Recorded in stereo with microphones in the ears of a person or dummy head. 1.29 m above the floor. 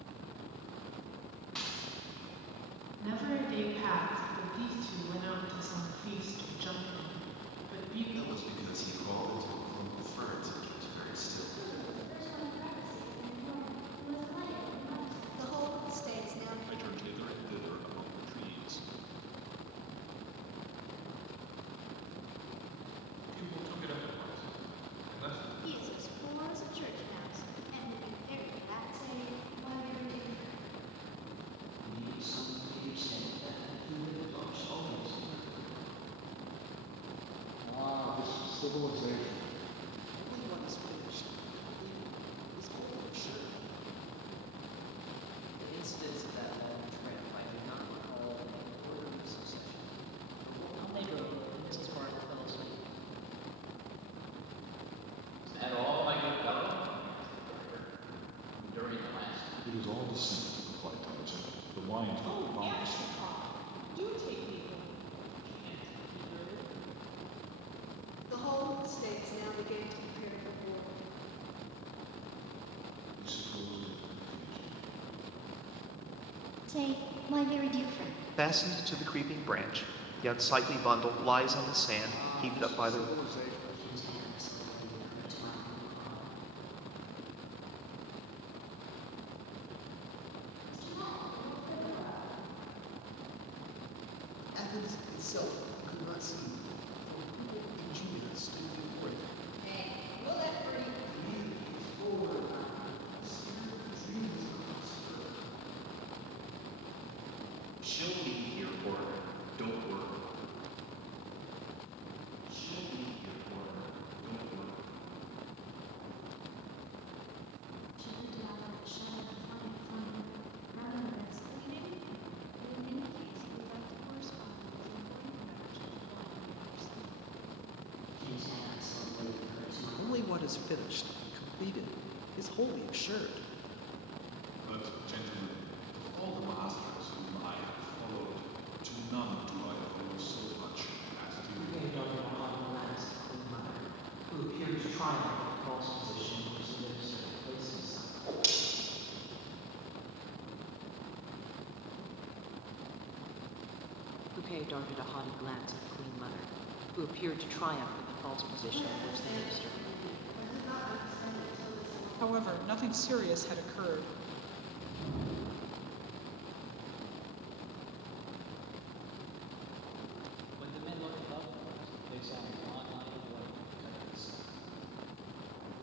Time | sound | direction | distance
1.6 | a rattle | 5° left (ahead or behind) | 0.9 m
3.0 | a woman speaking | 45° right (ahead or behind) | 2.5 m
8.2 | a man speaking | 85° left | 1.9 m
11.6 | a woman speaking | centre (ahead or behind) | 3.5 m
15.4 | a woman speaking | 85° right | 1.4 m
16.7 | a man speaking | 90° right | 0.9 m
23.2 | a man speaking | 55° right (ahead or behind) | 2 m
25.6 | a woman speaking | 75° left (ahead or behind) | 1.1 m
28.9 | a woman speaking | 15° left (ahead or behind) | 3.5 m
31.8 | a man speaking | 5° left (ahead or behind) | 1.7 m
37.6 | a man speaking | 40° left (ahead or behind) | 0.7 m
40.2 | a man speaking | 60° right (ahead or behind) | 1.0 m
45.6 | a man speaking | 70° left (ahead or behind) | 1.1 m
50.8 | a man speaking | 55° right (ahead or behind) | 0.9 m
55.4 | a man speaking | 20° right (ahead or behind) | 2.5 m
59.6 | a man speaking | 20° right (ahead or behind) | 0.9 m
62.2 | a woman speaking | 20° right (ahead or behind) | 0.6 m
68.3 | a woman speaking | 65° left (ahead or behind) | 0.8 m
73.2 | a man speaking | 30° right (ahead or behind) | 1.5 m
76.7 | a woman speaking | 15° right (ahead or behind) | 0.6 m
78.4 | a man speaking | 5° left (ahead or behind) | 0.5 m
82.0 | a man speaking | 60° left (ahead or behind) | 0.7 m
83.7 | a woman speaking | 55° left (ahead or behind) | 3 m
90.7 | a woman speaking | 85° left | 1.4 m
94.4 | a man speaking | 75° left (ahead or behind) | 1.2 m
99.6 | a woman speaking | 45° left (ahead or behind) | 1.4 m
101.0 | a man speaking | 70° left (ahead or behind) | 3 m
107.8 | a man speaking | 45° right (ahead or behind) | 1.4 m
112.5 | a man speaking | 50° right (ahead or behind) | 2 m
118.0 | a woman speaking | 75° left (ahead or behind) | 1.5 m
121.5 | a woman speaking | 75° right (ahead or behind) | 1.3 m
128.1 | a woman speaking | 50° left (ahead or behind) | 2.5 m
130.0 | a man speaking | 70° left (ahead or behind) | 0.5 m
134.6 | a man speaking | 60° right (ahead or behind) | 1.2 m
141.6 | a woman speaking | 5° left (ahead or behind) | 1.5 m
148.1 | a whoosh | 10° right (ahead or behind) | 1.0 m
154.4 | a woman speaking | 5° left (ahead or behind) | 0.5 m
158.7 | a woman speaking | 70° left (ahead or behind) | 1.1 m
162.2 | a woman speaking | 70° right (ahead or behind) | 0.6 m
164.8 | a whoosh | 65° right (ahead or behind) | 1.7 m
170.6 | a man speaking | 20° right (ahead or behind) | 0.7 m